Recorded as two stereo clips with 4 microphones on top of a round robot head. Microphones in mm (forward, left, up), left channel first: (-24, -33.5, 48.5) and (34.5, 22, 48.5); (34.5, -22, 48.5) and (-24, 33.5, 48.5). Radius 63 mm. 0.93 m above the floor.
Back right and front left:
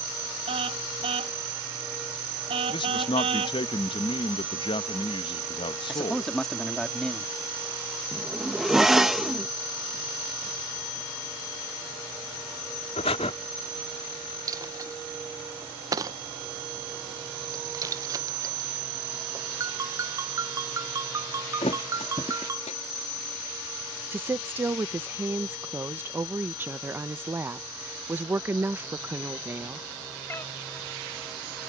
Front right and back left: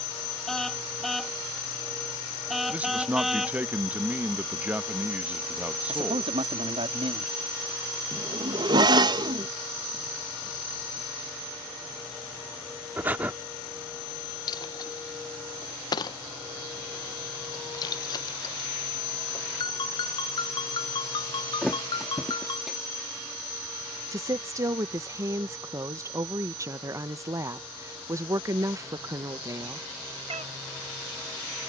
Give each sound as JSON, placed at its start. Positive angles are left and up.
{"t": 0.5, "sound": "a car horn", "azimuth_deg": 45}
{"t": 2.7, "sound": "a man speaking", "azimuth_deg": -150}
{"t": 5.9, "sound": "a man speaking", "azimuth_deg": 140}
{"t": 8.1, "sound": "a zipper", "azimuth_deg": 130}
{"t": 13.0, "sound": "breathing", "azimuth_deg": -150}
{"t": 14.5, "sound": "a dropped coin", "azimuth_deg": -5}
{"t": 19.6, "sound": "a ringtone", "azimuth_deg": -5}
{"t": 21.6, "sound": "a thud", "azimuth_deg": -135}
{"t": 24.1, "sound": "a woman speaking", "azimuth_deg": 100}
{"t": 30.3, "sound": "a cat meowing", "azimuth_deg": 160}